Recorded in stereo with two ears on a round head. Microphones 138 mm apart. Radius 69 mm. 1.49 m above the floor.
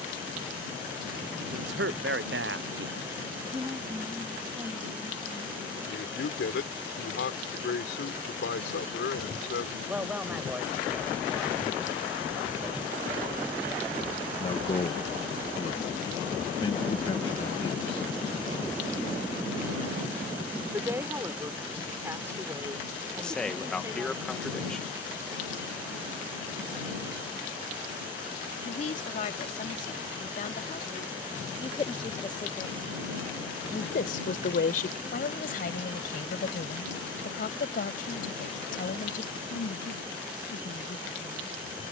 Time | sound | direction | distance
1.5 | a man speaking | 80° right | ?
3.5 | a woman speaking | 15° right (ahead or behind) | ?
5.9 | a man speaking | 85° left | ?
9.9 | a woman speaking | 10° right (ahead or behind) | ?
14.4 | a man speaking | 35° left (ahead or behind) | ?
20.7 | a woman speaking | 15° right (ahead or behind) | ?
23.2 | a man speaking | 5° left (ahead or behind) | ?
28.6 | a woman speaking | 50° left (ahead or behind) | ?
31.6 | a woman speaking | 30° left (ahead or behind) | ?
33.7 | a woman speaking | 55° left (ahead or behind) | ?
35.1 | a woman speaking | 55° left (ahead or behind) | ?
39.3 | a woman speaking | 80° left | ?